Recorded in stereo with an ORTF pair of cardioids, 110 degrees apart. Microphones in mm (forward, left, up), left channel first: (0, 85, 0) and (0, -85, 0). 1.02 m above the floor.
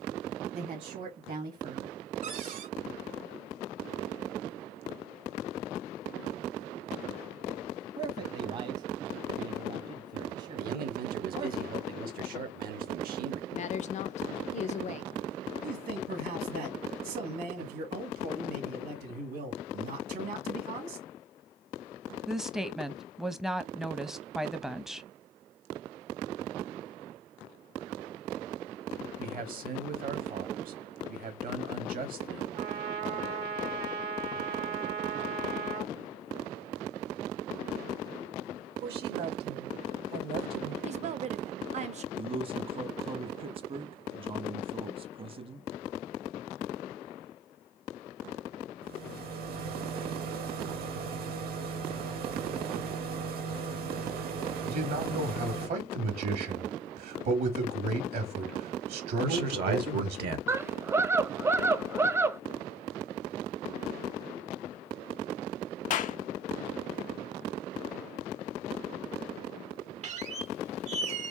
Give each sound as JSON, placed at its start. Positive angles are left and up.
{"t": 0.5, "sound": "a woman speaking", "azimuth_deg": -55, "distance_m": 1.7}
{"t": 2.2, "sound": "a cupboard door", "azimuth_deg": -55, "distance_m": 1.8}
{"t": 8.0, "sound": "a man speaking", "azimuth_deg": -40, "distance_m": 1.2}
{"t": 10.6, "sound": "a man speaking", "azimuth_deg": -65, "distance_m": 1.5}
{"t": 13.5, "sound": "a woman speaking", "azimuth_deg": 45, "distance_m": 0.6}
{"t": 15.6, "sound": "a man speaking", "azimuth_deg": -65, "distance_m": 2.5}
{"t": 22.3, "sound": "a woman speaking", "azimuth_deg": 0, "distance_m": 0.8}
{"t": 29.2, "sound": "a man speaking", "azimuth_deg": -60, "distance_m": 1.6}
{"t": 32.5, "sound": "a trumpet", "azimuth_deg": -70, "distance_m": 1.5}
{"t": 38.8, "sound": "a woman speaking", "azimuth_deg": -70, "distance_m": 1.8}
{"t": 40.8, "sound": "a woman speaking", "azimuth_deg": -40, "distance_m": 0.8}
{"t": 42.1, "sound": "a man speaking", "azimuth_deg": -35, "distance_m": 1.1}
{"t": 48.8, "sound": "a rattle", "azimuth_deg": -60, "distance_m": 1.7}
{"t": 54.7, "sound": "a man speaking", "azimuth_deg": -65, "distance_m": 2.5}
{"t": 59.2, "sound": "a man speaking", "azimuth_deg": -70, "distance_m": 1.7}
{"t": 60.5, "sound": "a scream", "azimuth_deg": -15, "distance_m": 0.8}
{"t": 65.9, "sound": "a clap", "azimuth_deg": 50, "distance_m": 0.5}
{"t": 70.0, "sound": "a squeak", "azimuth_deg": -45, "distance_m": 1.1}